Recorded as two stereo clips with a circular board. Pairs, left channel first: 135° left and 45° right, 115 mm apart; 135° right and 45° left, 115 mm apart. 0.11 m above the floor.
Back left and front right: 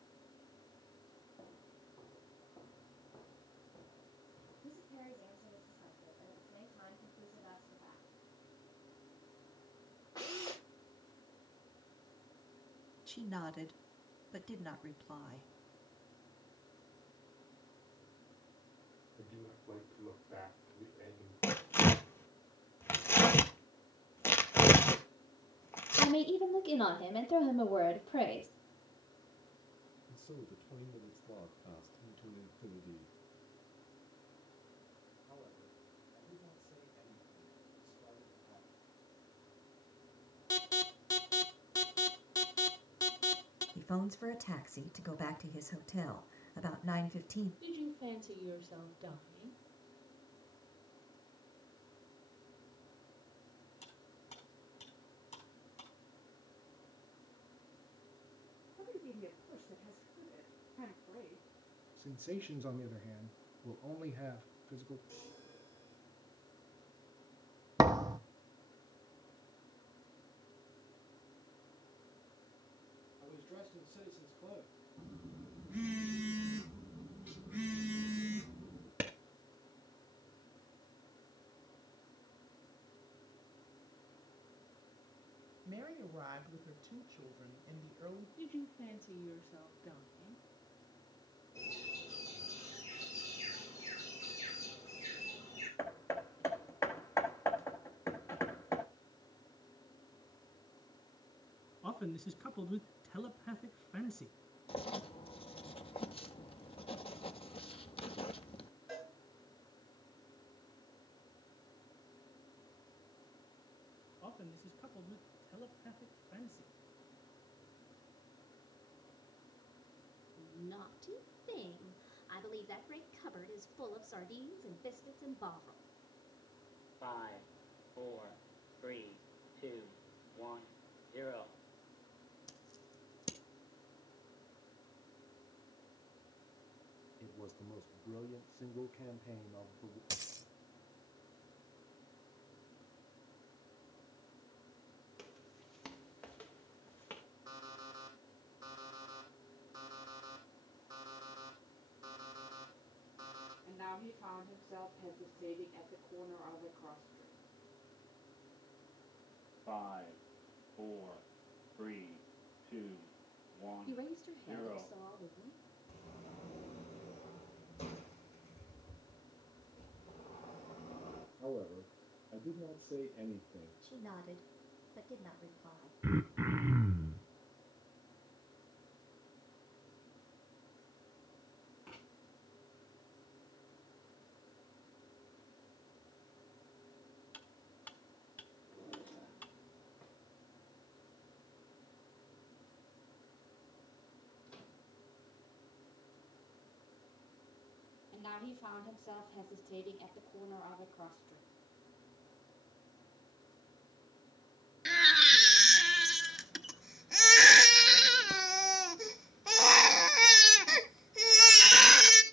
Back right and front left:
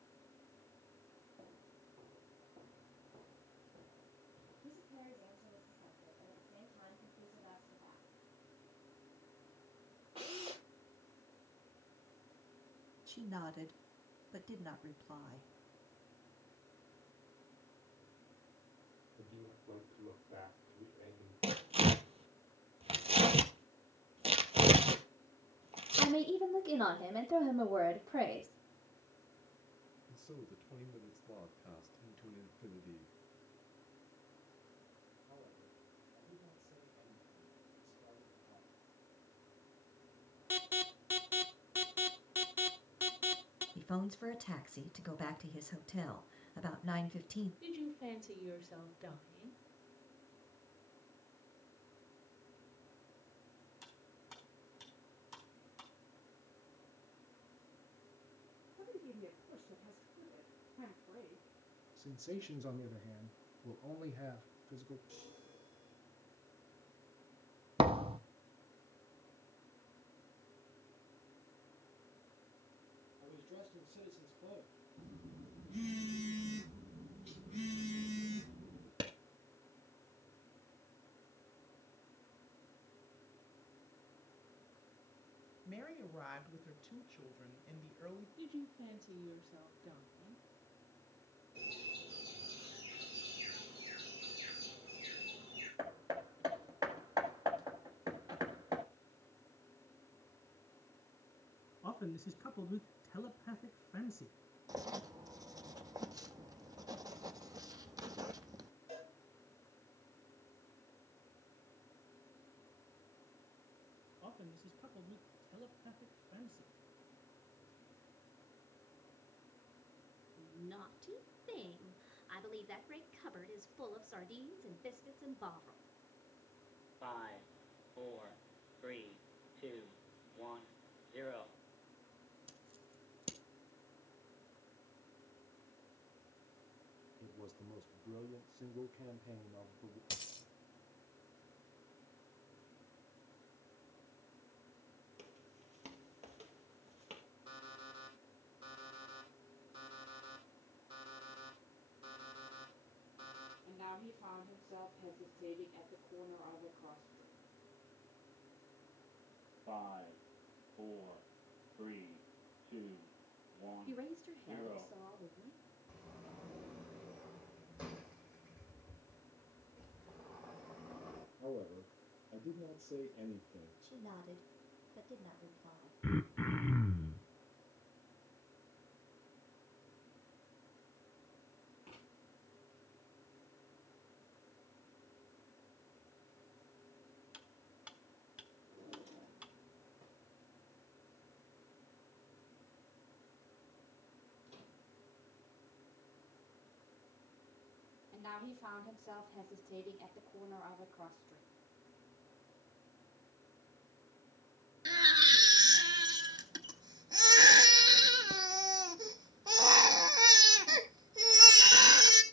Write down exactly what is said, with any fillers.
She nodded, but did not reply. I do not like to look back to the end. I may even look in on him and throw him a word of praise. And so the twenty minutes log passed into an infinity. However, I did not say anything and started to talk. He phones for a taxi to go back to his hotel about nine fifteen. Did you fancy yourself dining? Somebody gave me a purse that has food in it. I'm afraid. Sensations, on the other hand, will only have physical... I was dressed in citizen's clothes. Mary arrived with her two children in the early... Did you fancy yourself dining? Often this is coupled with telepathic fancy. Often this is coupled with telepathic fancy. Naughty thing. I believe that great cupboard is full of sardines and biscuits and bovril. Five, four, three, two, one, zero. It was the most brilliant single campaign of the war. And now he found himself hesitating at the corner of a crossroad. Five, four, three, two, one, You raised your head zero. And saw the room. However, I did not say anything. She nodded, but did not reply. And now he found himself hesitating at the corner of a cross street.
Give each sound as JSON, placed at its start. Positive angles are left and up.
{"t": 1.4, "sound": "footsteps", "azimuth_deg": 75, "distance_m": 9.0}
{"t": 4.6, "sound": "a woman speaking", "azimuth_deg": 80, "distance_m": 8.5}
{"t": 10.2, "sound": "a drill", "azimuth_deg": 75, "distance_m": 8.0}
{"t": 13.1, "sound": "a woman speaking", "azimuth_deg": 50, "distance_m": 1.3}
{"t": 19.2, "sound": "a man speaking", "azimuth_deg": 40, "distance_m": 7.5}
{"t": 21.4, "sound": "tearing paper", "azimuth_deg": 65, "distance_m": 0.6}
{"t": 26.0, "sound": "a woman speaking", "azimuth_deg": 105, "distance_m": 3.0}
{"t": 30.1, "sound": "a man speaking", "azimuth_deg": 125, "distance_m": 2.5}
{"t": 35.3, "sound": "a man speaking", "azimuth_deg": 40, "distance_m": 9.5}
{"t": 40.5, "sound": "an alarm", "azimuth_deg": 100, "distance_m": 1.4}
{"t": 43.8, "sound": "a woman speaking", "azimuth_deg": 155, "distance_m": 1.3}
{"t": 47.6, "sound": "a woman speaking", "azimuth_deg": -40, "distance_m": 2.0}
{"t": 53.8, "sound": "cutlery clinking", "azimuth_deg": 135, "distance_m": 3.5}
{"t": 58.8, "sound": "a woman speaking", "azimuth_deg": 65, "distance_m": 3.5}
{"t": 62.0, "sound": "a man speaking", "azimuth_deg": 10, "distance_m": 1.5}
{"t": 65.1, "sound": "a chime", "azimuth_deg": 70, "distance_m": 6.5}
{"t": 67.8, "sound": "a thud", "azimuth_deg": 10, "distance_m": 0.6}
{"t": 73.2, "sound": "a man speaking", "azimuth_deg": 60, "distance_m": 8.0}
{"t": 75.0, "sound": "a phone buzzing", "azimuth_deg": 30, "distance_m": 7.0}
{"t": 79.0, "sound": "a clap", "azimuth_deg": 25, "distance_m": 1.3}
{"t": 85.7, "sound": "a woman speaking", "azimuth_deg": -50, "distance_m": 1.8}
{"t": 88.4, "sound": "a woman speaking", "azimuth_deg": 75, "distance_m": 2.0}
{"t": 91.5, "sound": "a bird", "azimuth_deg": 75, "distance_m": 5.5}
{"t": 95.8, "sound": "hammering", "azimuth_deg": 80, "distance_m": 1.4}
{"t": 101.8, "sound": "a man speaking", "azimuth_deg": -145, "distance_m": 1.2}
{"t": 104.7, "sound": "writing", "azimuth_deg": 100, "distance_m": 0.6}
{"t": 108.9, "sound": "a cowbell", "azimuth_deg": 40, "distance_m": 8.0}
{"t": 114.2, "sound": "a man speaking", "azimuth_deg": 70, "distance_m": 2.0}
{"t": 120.4, "sound": "a woman speaking", "azimuth_deg": 120, "distance_m": 1.5}
{"t": 127.0, "sound": "a man speaking", "azimuth_deg": 145, "distance_m": 1.3}
{"t": 132.5, "sound": "scissors", "azimuth_deg": 80, "distance_m": 0.8}
{"t": 137.2, "sound": "a man speaking", "azimuth_deg": 80, "distance_m": 1.7}
{"t": 140.1, "sound": "a dropped coin", "azimuth_deg": -95, "distance_m": 0.6}
{"t": 145.2, "sound": "footsteps", "azimuth_deg": 40, "distance_m": 2.0}
{"t": 147.5, "sound": "an alarm clock", "azimuth_deg": 10, "distance_m": 3.0}
{"t": 153.7, "sound": "a woman speaking", "azimuth_deg": 65, "distance_m": 10.0}
{"t": 159.7, "sound": "a man speaking", "azimuth_deg": 55, "distance_m": 6.0}
{"t": 163.9, "sound": "a woman speaking", "azimuth_deg": 100, "distance_m": 2.5}
{"t": 165.9, "sound": "a sliding door", "azimuth_deg": 125, "distance_m": 3.0}
{"t": 171.4, "sound": "a man speaking", "azimuth_deg": 30, "distance_m": 7.0}
{"t": 173.8, "sound": "a woman speaking", "azimuth_deg": 55, "distance_m": 5.5}
{"t": 176.0, "sound": "throat clearing", "azimuth_deg": -85, "distance_m": 0.8}
{"t": 181.9, "sound": "writing", "azimuth_deg": 50, "distance_m": 9.5}
{"t": 187.3, "sound": "cutlery clinking", "azimuth_deg": 100, "distance_m": 0.6}
{"t": 188.7, "sound": "a drawer", "azimuth_deg": 60, "distance_m": 4.5}
{"t": 194.5, "sound": "a microwave", "azimuth_deg": 55, "distance_m": 3.0}
{"t": 198.1, "sound": "a woman speaking", "azimuth_deg": 105, "distance_m": 3.5}
{"t": 204.8, "sound": "a baby crying", "azimuth_deg": 40, "distance_m": 0.7}